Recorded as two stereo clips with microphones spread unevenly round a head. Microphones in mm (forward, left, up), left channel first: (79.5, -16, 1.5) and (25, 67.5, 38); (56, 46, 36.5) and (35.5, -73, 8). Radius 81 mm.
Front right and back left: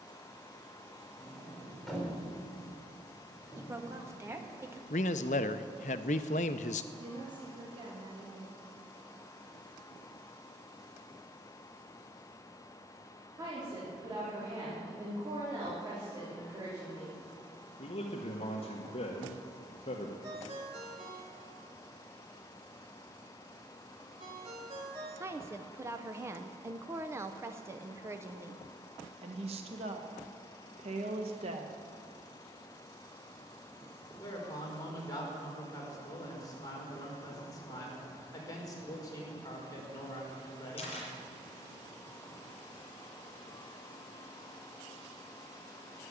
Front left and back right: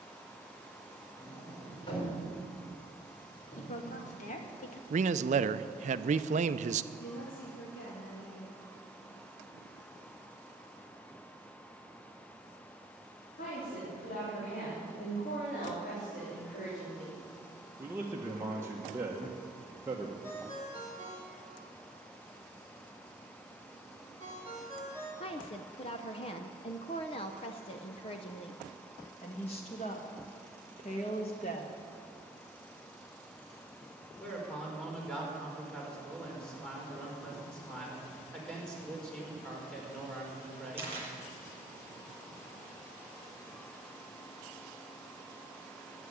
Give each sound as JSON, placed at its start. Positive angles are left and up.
{"t": 1.2, "sound": "a sliding door", "azimuth_deg": 35, "distance_m": 4.0}
{"t": 3.6, "sound": "a woman speaking", "azimuth_deg": 60, "distance_m": 2.0}
{"t": 4.9, "sound": "a man speaking", "azimuth_deg": -80, "distance_m": 0.5}
{"t": 6.9, "sound": "a woman speaking", "azimuth_deg": 80, "distance_m": 3.0}
{"t": 13.4, "sound": "a woman speaking", "azimuth_deg": 70, "distance_m": 4.5}
{"t": 17.8, "sound": "a man speaking", "azimuth_deg": -25, "distance_m": 1.5}
{"t": 20.2, "sound": "a ringtone", "azimuth_deg": 140, "distance_m": 2.5}
{"t": 25.2, "sound": "a woman speaking", "azimuth_deg": 85, "distance_m": 0.6}
{"t": 29.2, "sound": "a woman speaking", "azimuth_deg": 130, "distance_m": 1.6}
{"t": 34.2, "sound": "a man speaking", "azimuth_deg": 0, "distance_m": 5.0}
{"t": 40.8, "sound": "a camera shutter", "azimuth_deg": -25, "distance_m": 6.5}